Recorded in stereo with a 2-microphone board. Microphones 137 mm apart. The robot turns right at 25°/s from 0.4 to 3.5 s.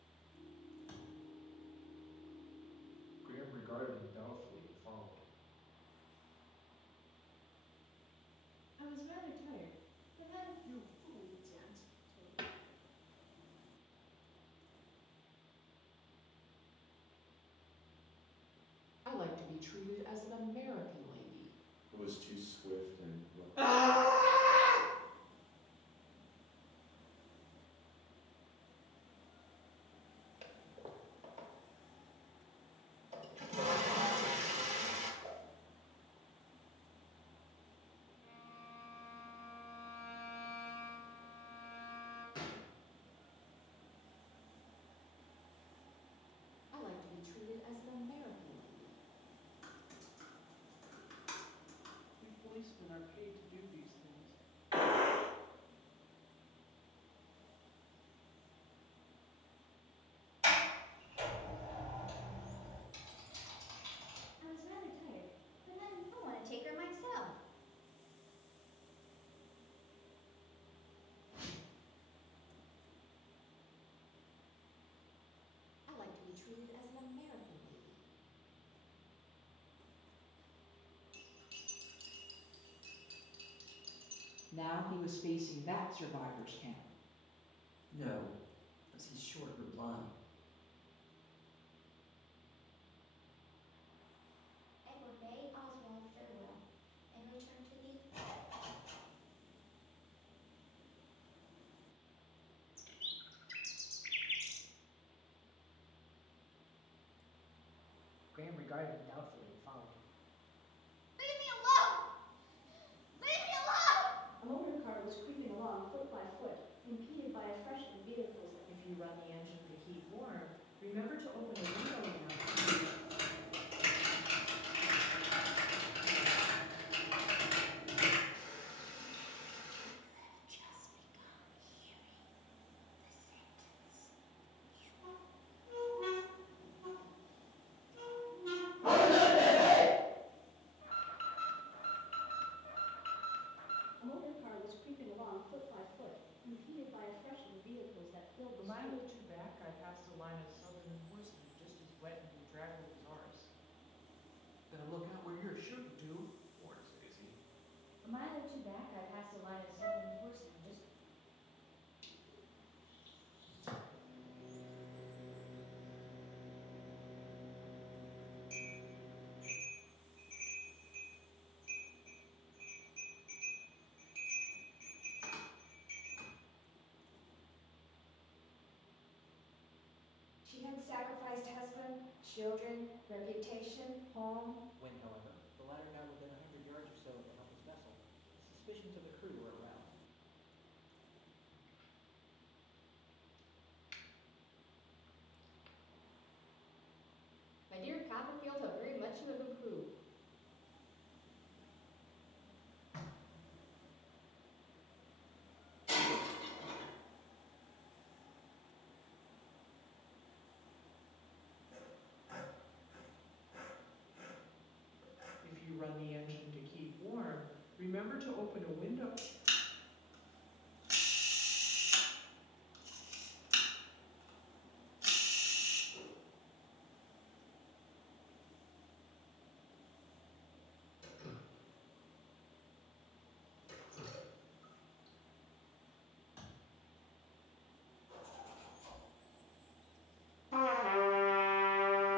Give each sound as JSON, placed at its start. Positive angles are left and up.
{"t": 0.9, "sound": "a thud", "side_deg": 15, "distance_m": 1.3}
{"t": 3.2, "sound": "a man speaking", "side_deg": 50, "distance_m": 1.4}
{"t": 8.8, "sound": "a woman speaking", "side_deg": -80, "distance_m": 2.0}
{"t": 10.6, "sound": "a woman speaking", "side_deg": 5, "distance_m": 1.6}
{"t": 12.4, "sound": "a cupboard door", "side_deg": -35, "distance_m": 0.6}
{"t": 19.1, "sound": "a woman speaking", "side_deg": -20, "distance_m": 1.4}
{"t": 21.9, "sound": "a man speaking", "side_deg": -60, "distance_m": 1.3}
{"t": 23.6, "sound": "a scream", "side_deg": -15, "distance_m": 2.0}
{"t": 30.4, "sound": "a toilet flushing", "side_deg": -60, "distance_m": 0.6}
{"t": 35.2, "sound": "a whoosh", "side_deg": -35, "distance_m": 1.2}
{"t": 38.2, "sound": "a violin", "side_deg": 50, "distance_m": 1.0}
{"t": 42.4, "sound": "a gunshot", "side_deg": 35, "distance_m": 0.8}
{"t": 46.7, "sound": "a woman speaking", "side_deg": 30, "distance_m": 1.0}
{"t": 49.6, "sound": "typing on a keyboard", "side_deg": 0, "distance_m": 2.0}
{"t": 52.2, "sound": "a woman speaking", "side_deg": 40, "distance_m": 1.0}
{"t": 54.7, "sound": "a gunshot", "side_deg": -35, "distance_m": 1.2}
{"t": 60.4, "sound": "a sliding door", "side_deg": -55, "distance_m": 1.9}
{"t": 62.9, "sound": "typing on a keyboard", "side_deg": -30, "distance_m": 2.0}
{"t": 64.4, "sound": "a woman speaking", "side_deg": -75, "distance_m": 1.8}
{"t": 66.1, "sound": "a woman speaking", "side_deg": 60, "distance_m": 0.9}
{"t": 71.3, "sound": "a whoosh", "side_deg": -15, "distance_m": 1.2}
{"t": 75.9, "sound": "a woman speaking", "side_deg": 50, "distance_m": 0.7}
{"t": 81.1, "sound": "cutlery clinking", "side_deg": -45, "distance_m": 0.8}
{"t": 84.5, "sound": "a woman speaking", "side_deg": 55, "distance_m": 0.6}
{"t": 87.9, "sound": "a woman speaking", "side_deg": 70, "distance_m": 0.7}
{"t": 94.8, "sound": "a woman speaking", "side_deg": -50, "distance_m": 1.7}
{"t": 98.1, "sound": "a zipper", "side_deg": 55, "distance_m": 1.0}
{"t": 102.8, "sound": "a bird", "side_deg": 20, "distance_m": 0.7}
{"t": 108.3, "sound": "a man speaking", "side_deg": -20, "distance_m": 0.8}
{"t": 111.2, "sound": "a shout", "side_deg": 25, "distance_m": 0.9}
{"t": 114.4, "sound": "a woman speaking", "side_deg": -35, "distance_m": 2.0}
{"t": 118.7, "sound": "a woman speaking", "side_deg": -20, "distance_m": 2.0}
{"t": 121.5, "sound": "typing on a keyboard", "side_deg": -40, "distance_m": 1.3}
{"t": 128.3, "sound": "a running tap", "side_deg": 35, "distance_m": 0.9}
{"t": 130.0, "sound": "whispering", "side_deg": -70, "distance_m": 0.6}
{"t": 135.0, "sound": "a squeak", "side_deg": -30, "distance_m": 2.0}
{"t": 138.8, "sound": "a shout", "side_deg": 0, "distance_m": 2.0}
{"t": 140.8, "sound": "an alarm", "side_deg": 55, "distance_m": 0.6}
{"t": 144.0, "sound": "a woman speaking", "side_deg": -85, "distance_m": 1.3}
{"t": 148.6, "sound": "a woman speaking", "side_deg": -15, "distance_m": 1.0}
{"t": 154.7, "sound": "a man speaking", "side_deg": -25, "distance_m": 1.0}
{"t": 158.0, "sound": "a woman speaking", "side_deg": -40, "distance_m": 0.7}
{"t": 159.8, "sound": "a flute", "side_deg": 60, "distance_m": 0.7}
{"t": 162.0, "sound": "crushing", "side_deg": -20, "distance_m": 1.4}
{"t": 163.9, "sound": "a microwave", "side_deg": -55, "distance_m": 1.2}
{"t": 168.5, "sound": "a bell", "side_deg": -45, "distance_m": 2.0}
{"t": 175.2, "sound": "a cupboard door", "side_deg": -25, "distance_m": 0.7}
{"t": 180.4, "sound": "a woman speaking", "side_deg": -40, "distance_m": 1.9}
{"t": 184.8, "sound": "a man speaking", "side_deg": -50, "distance_m": 0.6}
{"t": 191.5, "sound": "a crack", "side_deg": 65, "distance_m": 0.7}
{"t": 197.7, "sound": "a woman speaking", "side_deg": 50, "distance_m": 0.9}
{"t": 202.9, "sound": "knocking", "side_deg": 65, "distance_m": 0.8}
{"t": 205.9, "sound": "breaking glass", "side_deg": 45, "distance_m": 1.1}
{"t": 211.7, "sound": "sawing", "side_deg": 15, "distance_m": 1.1}
{"t": 215.4, "sound": "a woman speaking", "side_deg": 5, "distance_m": 1.3}
{"t": 219.2, "sound": "a camera shutter", "side_deg": -25, "distance_m": 0.9}
{"t": 225.9, "sound": "a whoosh", "side_deg": 30, "distance_m": 0.8}
{"t": 231.0, "sound": "dripping", "side_deg": 40, "distance_m": 1.1}
{"t": 236.4, "sound": "a thud", "side_deg": -20, "distance_m": 2.5}
{"t": 238.1, "sound": "a zipper", "side_deg": -25, "distance_m": 2.0}
{"t": 240.5, "sound": "a trumpet", "side_deg": 60, "distance_m": 1.0}